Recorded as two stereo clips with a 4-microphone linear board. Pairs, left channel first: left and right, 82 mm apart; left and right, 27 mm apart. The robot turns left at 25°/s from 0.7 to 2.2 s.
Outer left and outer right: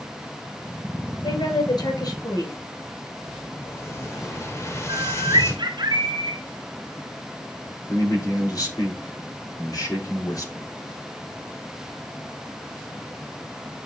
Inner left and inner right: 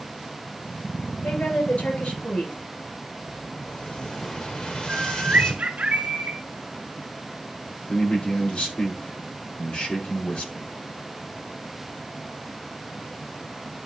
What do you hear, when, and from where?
1.2 s a woman speaking: 75° left (ahead or behind), 5.5 m; by 2.6 s 50° left (ahead or behind), 5.5 m
3.3 s an explosion: 35° left (ahead or behind), 1.7 m
4.9 s a bird: 65° right (ahead or behind), 1.9 m
7.9 s a man speaking: 50° left (ahead or behind), 3 m